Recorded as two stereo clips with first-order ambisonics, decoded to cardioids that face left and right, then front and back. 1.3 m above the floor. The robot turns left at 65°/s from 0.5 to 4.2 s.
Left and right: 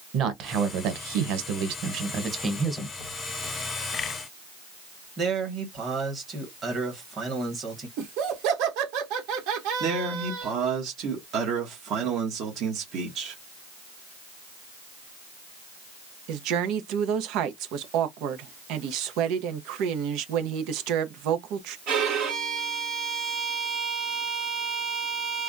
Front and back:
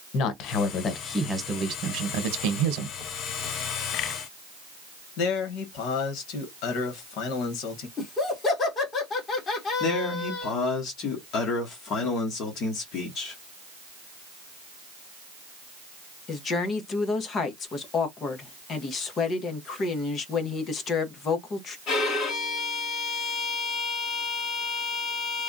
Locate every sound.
0.1 s a man speaking: 40° right, 0.9 m; by 2.9 s 165° left, 0.9 m
3.0 s a squeak: 45° left, 2.5 m; by 3.5 s 10° left, 2.5 m
5.2 s a man speaking: 20° right, 1.5 m
8.0 s laughter: 65° right, 1.6 m
9.8 s a man speaking: 45° right, 1.3 m
16.3 s a woman speaking: 60° right, 0.8 m
21.9 s a violin: 50° right, 2.0 m